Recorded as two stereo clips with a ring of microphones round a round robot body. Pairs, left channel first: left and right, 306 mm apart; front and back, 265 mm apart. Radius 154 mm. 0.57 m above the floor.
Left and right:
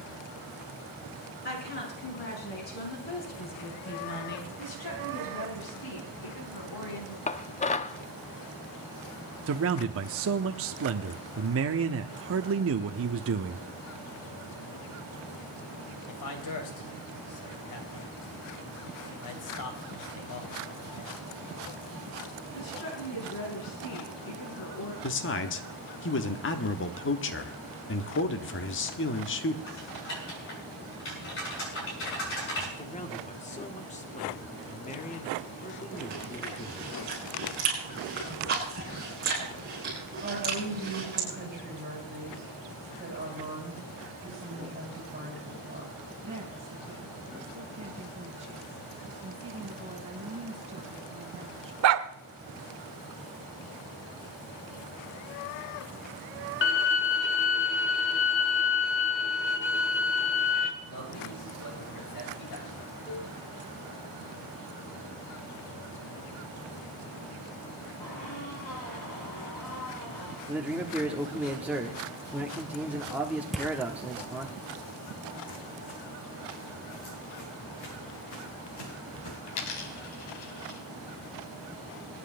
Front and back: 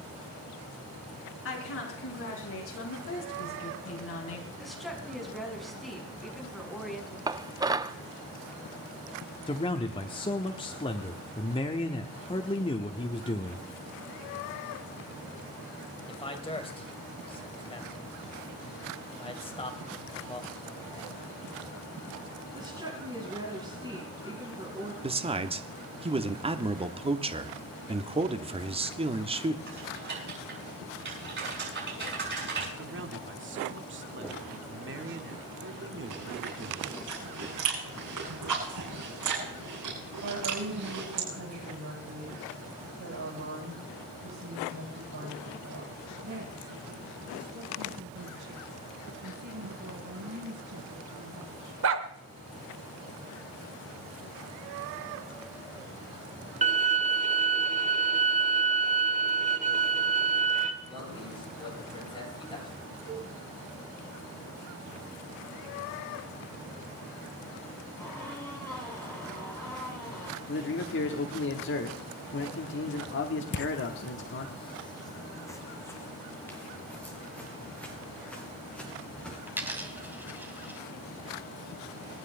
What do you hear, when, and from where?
1.4 s a woman speaking: 30° left, 5.5 m; by 4.5 s 35° left, 3.5 m
4.6 s a woman speaking: 90° left, 4.5 m
7.3 s dishes clattering: 125° left, 0.5 m
9.5 s a man speaking: 65° right, 0.8 m
16.1 s a man speaking: 70° left, 2.5 m
22.5 s a woman speaking: 105° left, 5 m
25.0 s a man speaking: 120° left, 1.1 m
29.7 s typing on a keyboard: 140° left, 6.5 m
32.8 s a man speaking: 150° left, 1.7 m
36.1 s chewing: 145° right, 7.5 m
40.2 s a woman speaking: 150° right, 8.5 m
46.2 s a woman speaking: 160° right, 4.5 m
51.8 s a dog barking: 130° right, 0.7 m
56.6 s a violin: 130° left, 1.4 m
60.8 s a man speaking: 70° left, 9.5 m
63.1 s a cowbell: 175° right, 5 m
68.0 s a squeak: 80° left, 7 m
70.5 s a man speaking: 5° right, 1.2 m
73.5 s footsteps: 5° right, 0.7 m; by 79.4 s 85° left, 6 m
79.5 s a dropped coin: 100° left, 2 m